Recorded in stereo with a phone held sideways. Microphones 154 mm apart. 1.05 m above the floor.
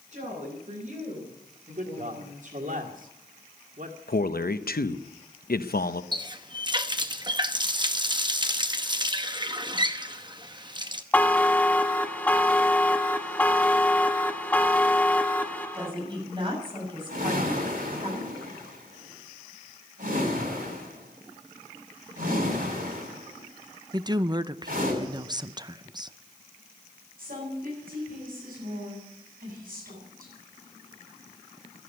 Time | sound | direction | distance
0.1 | a woman speaking | 50° right (ahead or behind) | 10 m
1.8 | a man speaking | 60° right (ahead or behind) | 2 m
4.1 | a man speaking | 75° left (ahead or behind) | 0.8 m
6.1 | a running tap | 30° right (ahead or behind) | 0.8 m
11.1 | a buzzer | 10° left (ahead or behind) | 1.4 m
15.7 | a woman speaking | 30° right (ahead or behind) | 7.5 m
17.1 | a whoosh | 65° right (ahead or behind) | 6 m
23.9 | a woman speaking | 25° right (ahead or behind) | 0.5 m
27.2 | a woman speaking | 65° right (ahead or behind) | 8.5 m